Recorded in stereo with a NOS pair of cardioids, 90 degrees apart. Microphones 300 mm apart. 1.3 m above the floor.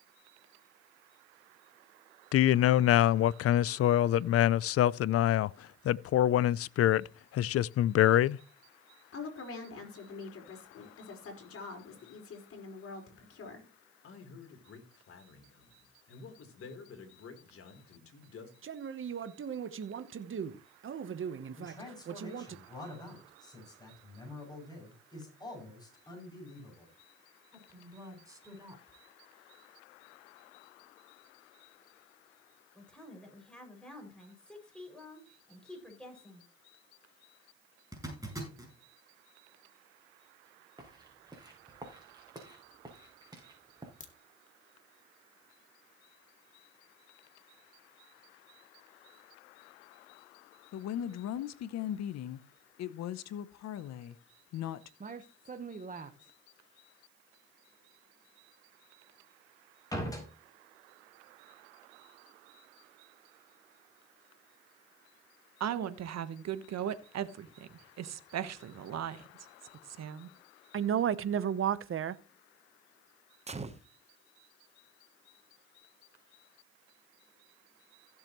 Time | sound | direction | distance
2.3 | a man speaking | 55° left | 0.5 m
9.1 | a woman speaking | 50° left | 5 m
14.0 | a man speaking | 50° left | 3.5 m
18.6 | a man speaking | 45° right | 1.1 m
21.6 | a man speaking | 15° left | 7 m
27.5 | a woman speaking | 10° right | 6.5 m
32.8 | a woman speaking | 5° left | 6.5 m
37.9 | a zipper | 10° right | 6.5 m
40.8 | footsteps | 15° right | 4.5 m
44.0 | a crack | 25° left | 2 m
50.7 | a woman speaking | 70° left | 0.8 m
55.0 | a man speaking | 30° right | 1.2 m
59.9 | a door slam | 10° left | 4.5 m
65.6 | a woman speaking | 65° right | 1.3 m
70.7 | a woman speaking | 50° right | 0.9 m
73.5 | a gunshot | 25° right | 1.2 m